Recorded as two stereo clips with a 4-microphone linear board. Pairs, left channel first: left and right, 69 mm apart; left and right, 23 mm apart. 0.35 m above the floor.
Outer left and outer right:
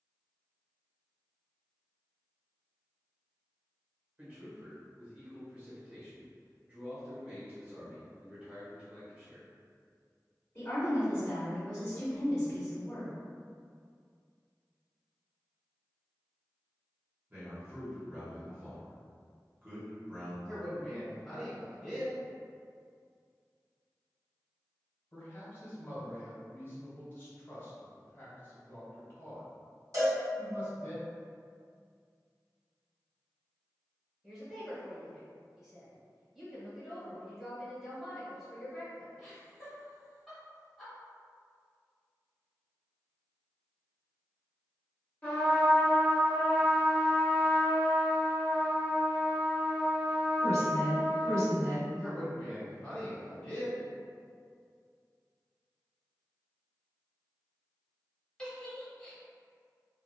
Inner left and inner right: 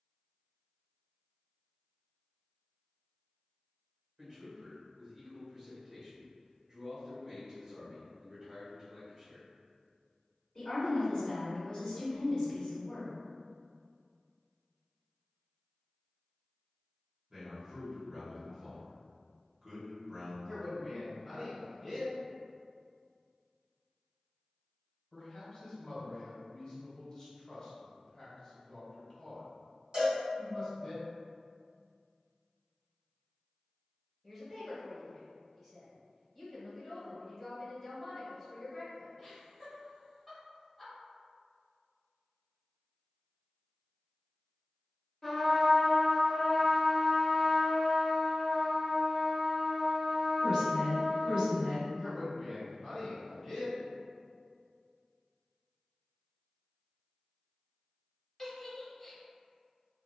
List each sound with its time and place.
4.2 s a man speaking: 15° right (ahead or behind), 0.9 m
10.6 s a woman speaking: 15° left (ahead or behind), 1.1 m
17.3 s a man speaking: 30° right (ahead or behind), 0.9 m
20.4 s a man speaking: 10° right (ahead or behind), 1.1 m
25.1 s a man speaking: 30° left (ahead or behind), 1.2 m
29.9 s a cowbell: 50° right (ahead or behind), 1.4 m
34.2 s a woman speaking: 5° right (ahead or behind), 0.9 m
39.2 s laughter: centre (ahead or behind), 1.5 m
45.2 s a trumpet: 20° left (ahead or behind), 0.9 m
50.4 s a woman speaking: 45° right (ahead or behind), 1.3 m
52.0 s a man speaking: 5° left (ahead or behind), 0.9 m
58.4 s a giggle: 10° left (ahead or behind), 0.6 m